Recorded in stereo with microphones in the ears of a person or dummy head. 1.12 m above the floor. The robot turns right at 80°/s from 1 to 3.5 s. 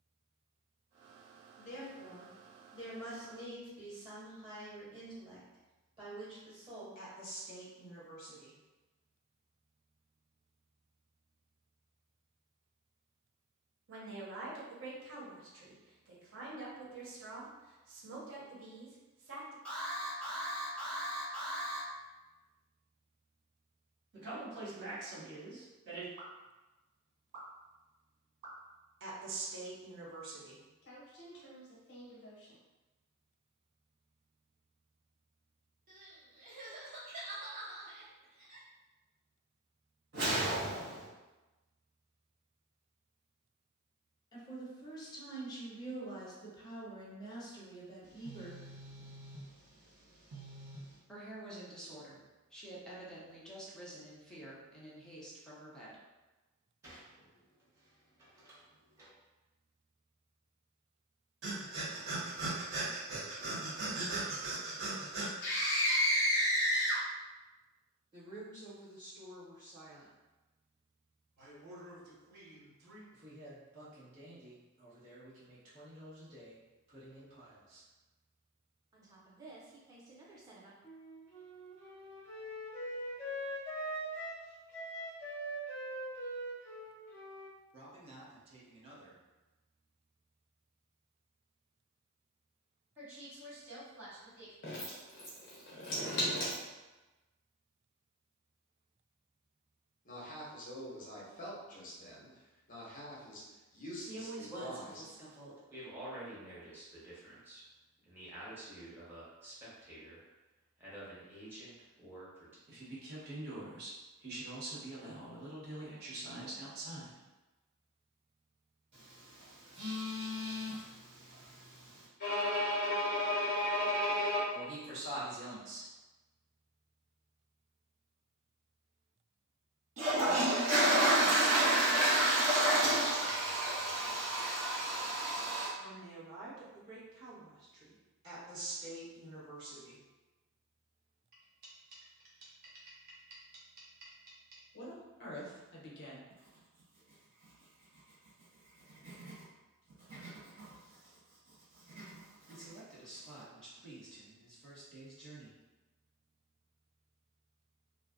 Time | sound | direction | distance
1.6 | a woman speaking | 55° left | 0.9 m
7.0 | a woman speaking | 50° left (ahead or behind) | 0.9 m
13.9 | a woman speaking | 65° right (ahead or behind) | 1.0 m
19.6 | an alarm | 10° left (ahead or behind) | 1.0 m
24.1 | a man speaking | 60° right (ahead or behind) | 1.3 m
26.2 | a pop | 55° right (ahead or behind) | 1.8 m
29.0 | a woman speaking | 55° right (ahead or behind) | 0.7 m
30.8 | a woman speaking | 65° left (ahead or behind) | 0.9 m
35.9 | crying | 50° right (ahead or behind) | 1.0 m
40.1 | a whoosh | 45° right (ahead or behind) | 1.2 m
44.3 | a woman speaking | 25° left (ahead or behind) | 0.9 m
48.0 | a phone buzzing | 50° right (ahead or behind) | 1.8 m
51.1 | a woman speaking | 5° left (ahead or behind) | 0.7 m
56.8 | a sliding door | 20° right (ahead or behind) | 0.9 m
61.4 | breathing | 70° right (ahead or behind) | 1.0 m
65.4 | a scream | 65° left (ahead or behind) | 0.9 m
68.1 | a woman speaking | 20° right (ahead or behind) | 0.6 m
71.4 | a man speaking | 60° right (ahead or behind) | 1.7 m
73.1 | a man speaking | 45° right (ahead or behind) | 1.1 m
78.9 | a woman speaking | 15° right (ahead or behind) | 0.5 m
80.8 | a flute | 10° left (ahead or behind) | 0.7 m
87.7 | a man speaking | 25° right (ahead or behind) | 0.6 m
93.0 | a woman speaking | 10° right (ahead or behind) | 1.5 m
94.6 | dripping | 45° left (ahead or behind) | 0.5 m
100.0 | a man speaking | 45° left (ahead or behind) | 0.8 m
104.1 | a woman speaking | 15° right (ahead or behind) | 0.8 m
105.7 | a man speaking | 5° right (ahead or behind) | 0.7 m
112.7 | a man speaking | 60° right (ahead or behind) | 1.2 m
118.9 | a phone buzzing | 40° right (ahead or behind) | 1.4 m
122.2 | a violin | 50° left (ahead or behind) | 0.8 m
124.5 | a man speaking | 65° right (ahead or behind) | 1.2 m
130.0 | a toilet flushing | 45° right (ahead or behind) | 0.7 m
135.8 | a woman speaking | 55° right (ahead or behind) | 1.0 m
138.2 | a woman speaking | 30° right (ahead or behind) | 1.4 m
141.3 | cutlery clinking | 60° right (ahead or behind) | 0.6 m
144.7 | a woman speaking | 65° left (ahead or behind) | 0.7 m
146.3 | writing | 60° right (ahead or behind) | 1.9 m
152.5 | a man speaking | 5° left (ahead or behind) | 1.2 m